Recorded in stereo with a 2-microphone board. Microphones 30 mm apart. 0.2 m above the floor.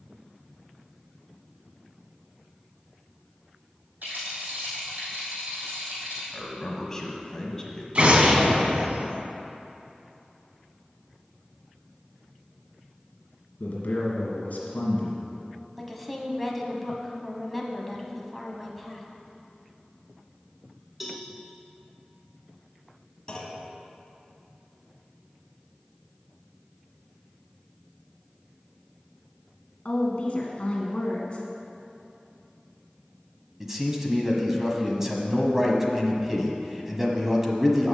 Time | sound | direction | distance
4.0 | a rattle | 85° right | 3 m
6.3 | a man speaking | 15° left (ahead or behind) | 1.2 m
8.0 | an explosion | 40° right (ahead or behind) | 1.0 m
13.6 | a man speaking | 55° left (ahead or behind) | 2 m
15.8 | a woman speaking | centre (ahead or behind) | 1.1 m
21.0 | a cowbell | 5° right (ahead or behind) | 1.8 m
23.3 | a clunk | 25° left (ahead or behind) | 1.4 m
29.9 | a woman speaking | 40° left (ahead or behind) | 1.6 m
33.6 | a man speaking | 15° right (ahead or behind) | 1.1 m